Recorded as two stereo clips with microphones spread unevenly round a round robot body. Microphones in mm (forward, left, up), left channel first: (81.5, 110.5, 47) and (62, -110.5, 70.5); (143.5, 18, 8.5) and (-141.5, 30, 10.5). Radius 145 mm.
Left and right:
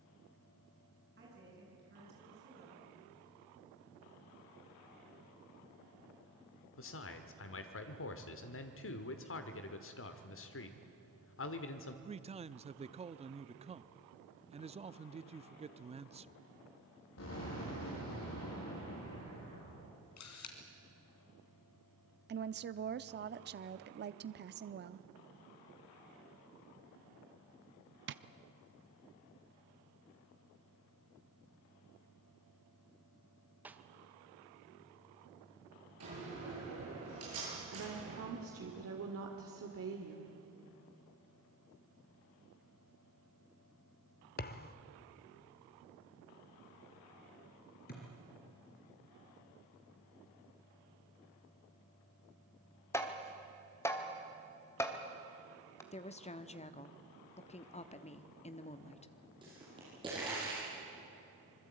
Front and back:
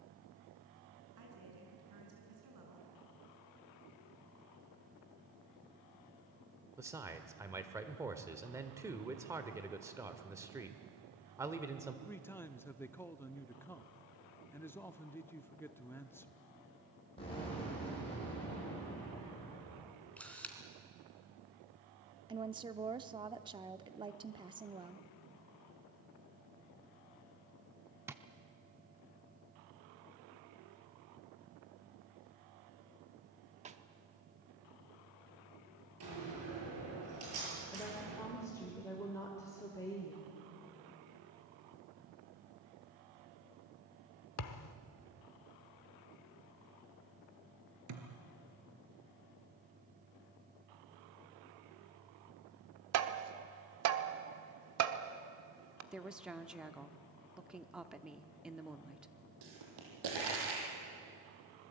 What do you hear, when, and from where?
1.2 s a woman speaking: 150° right, 7 m
6.8 s a man speaking: 95° left, 1.3 m
12.1 s a man speaking: 70° right, 0.6 m
17.2 s an explosion: 70° left, 10 m
20.2 s a camera shutter: 85° left, 3 m
22.3 s a woman speaking: 115° right, 0.7 m
28.1 s tapping: 105° right, 0.7 m
33.6 s a snare drum: 175° left, 1.1 m
36.0 s a door slam: 135° right, 10 m
37.7 s a woman speaking: 80° right, 2 m
44.4 s a thud: 35° left, 1.0 m
47.9 s a thud: 145° left, 3.5 m
52.9 s tapping: 155° left, 1.4 m
55.9 s a woman speaking: 90° left, 0.9 m
59.4 s a pop: 170° right, 5.5 m